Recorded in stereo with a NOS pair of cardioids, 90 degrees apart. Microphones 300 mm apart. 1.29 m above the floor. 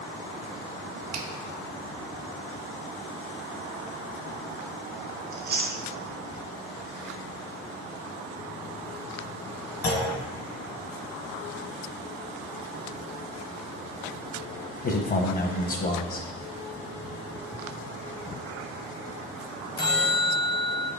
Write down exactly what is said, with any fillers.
Is it falling out in swathes?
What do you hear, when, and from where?
1.1 s a finger snap: 50° right, 0.7 m
5.3 s chewing: 35° right, 0.5 m
9.8 s a clunk: 50° left, 1.4 m
14.8 s a man speaking: 30° left, 0.8 m
19.8 s a bell: 35° left, 0.9 m